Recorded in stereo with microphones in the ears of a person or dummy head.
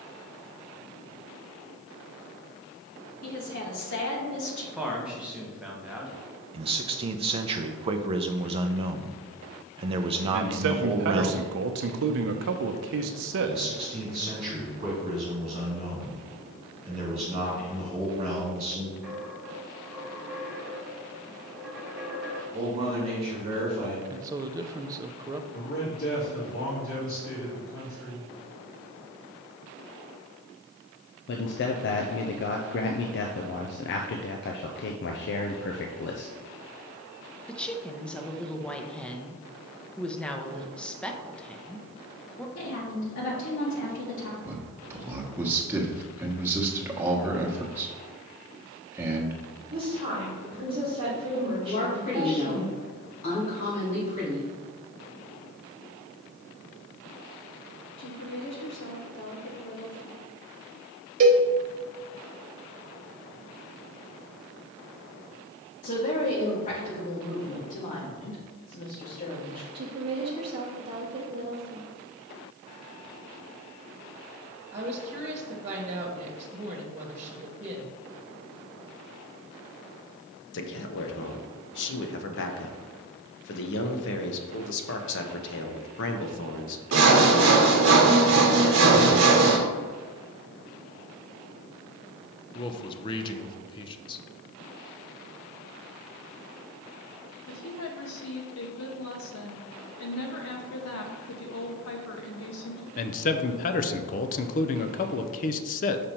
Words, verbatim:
He has had a sad mischief. Farm, she soon found out. In the sixteenth century, Quakerism was unknown, and there was not and several Patterson cults, including a couple of cased sets. In the sixteenth century, Quakerism was unknown, and there was not in the whole realms. Old Mother Nature verified. So the difference of corrupt. The Red Death had long devastated the country. But instead of that, may the God grant me death at once, and after death I shall take my share in perfect bliss. The chickens of a little white hen, who is now a little speckled hen, were it happened about two months after the top. The lock was stiff and resisted all her efforts. And this time, the princess said to the merchant, "You are pretty, you know, uncommonly pretty." She permitted herself a delicate little It's a very impracticable movement to my mind, said Mister Sturridge. She permitted herself a delicate little thing. I was curious to find out next morning whether she had been. The cat were at home, she would have her back up, for the young fairies pulled the sparks out of her tail with bramble thorns. Wolf was raging with impatience. I think I've received a good lesson, and never after that could the old piper induce him to... And seven Patterson cults, including a couple of cased set.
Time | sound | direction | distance
3.2 | a woman speaking | 50° left (ahead or behind) | 1.4 m
4.8 | a man speaking | centre (ahead or behind) | 1.2 m
6.5 | a man speaking | 30° right (ahead or behind) | 0.6 m
10.3 | a man speaking | 60° right (ahead or behind) | 0.7 m
13.4 | a man speaking | 30° right (ahead or behind) | 3 m
19.0 | a dropped coin | centre (ahead or behind) | 2.5 m
22.5 | a man speaking | 30° right (ahead or behind) | 2.0 m
24.1 | a man speaking | 20° right (ahead or behind) | 0.5 m
25.5 | a man speaking | 75° left (ahead or behind) | 3 m
31.3 | a man speaking | 60° left (ahead or behind) | 0.6 m
37.5 | a woman speaking | 5° left (ahead or behind) | 0.7 m
42.5 | a woman speaking | 75° left (ahead or behind) | 1.7 m
44.5 | a man speaking | 15° right (ahead or behind) | 1.1 m
49.7 | a woman speaking | 25° right (ahead or behind) | 1.9 m
51.6 | a woman speaking | 45° left (ahead or behind) | 3 m
58.0 | a woman speaking | 65° left (ahead or behind) | 1.1 m
61.2 | a cowbell | 45° right (ahead or behind) | 0.8 m
65.8 | a woman speaking | 45° left (ahead or behind) | 1.8 m
69.8 | a woman speaking | 25° right (ahead or behind) | 1.1 m
74.7 | a woman speaking | 40° right (ahead or behind) | 1.2 m
80.5 | a man speaking | 65° left (ahead or behind) | 1.0 m
86.9 | sawing | 60° right (ahead or behind) | 1.0 m
92.5 | a man speaking | 25° left (ahead or behind) | 0.6 m
97.5 | a woman speaking | 75° left (ahead or behind) | 1.2 m
103.0 | a man speaking | 45° left (ahead or behind) | 0.6 m